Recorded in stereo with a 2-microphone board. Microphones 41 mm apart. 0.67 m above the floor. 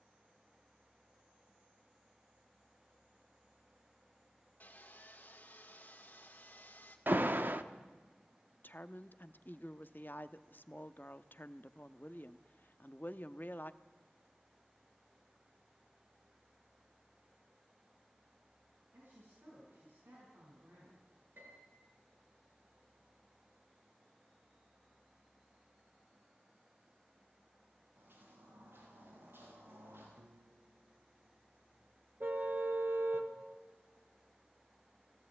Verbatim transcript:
Determined and eager was the eye that the small girl turned upon William, and William realized as she spoke, she spat on the ground.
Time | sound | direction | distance
4.6 | sawing | 50° left (ahead or behind) | 2.5 m
7.1 | an alarm | 55° right (ahead or behind) | 0.9 m
8.6 | a woman speaking | 55° left (ahead or behind) | 0.7 m
18.9 | a woman speaking | 70° right (ahead or behind) | 6.5 m
21.4 | a piano | 60° right (ahead or behind) | 5 m
27.9 | footsteps | 80° right | 8.5 m
30.2 | a piano | 80° right | 2.5 m
32.2 | a car horn | 55° right (ahead or behind) | 2 m